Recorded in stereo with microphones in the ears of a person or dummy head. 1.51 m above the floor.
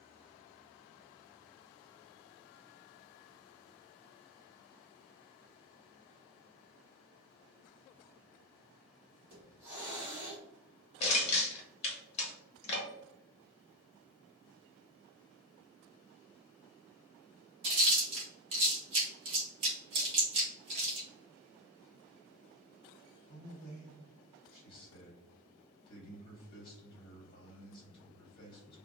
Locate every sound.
9.3 s a hiss: 15° right (ahead or behind), 1.6 m
11.0 s crushing: 35° left (ahead or behind), 0.9 m
17.6 s chewing: 30° right (ahead or behind), 0.9 m
23.3 s a man speaking: 25° left (ahead or behind), 1.3 m